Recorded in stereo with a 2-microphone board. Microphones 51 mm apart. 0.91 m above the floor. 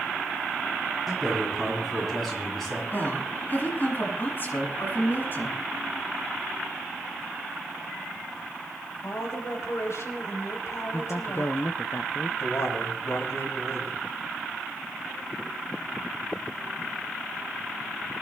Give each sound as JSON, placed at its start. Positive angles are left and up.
{"t": 1.1, "sound": "a man speaking", "side_deg": 5, "distance_m": 8.5}
{"t": 2.9, "sound": "a woman speaking", "side_deg": 40, "distance_m": 7.0}
{"t": 9.0, "sound": "a woman speaking", "side_deg": 70, "distance_m": 4.0}
{"t": 10.9, "sound": "a man speaking", "side_deg": 55, "distance_m": 0.7}
{"t": 12.4, "sound": "a man speaking", "side_deg": 70, "distance_m": 8.0}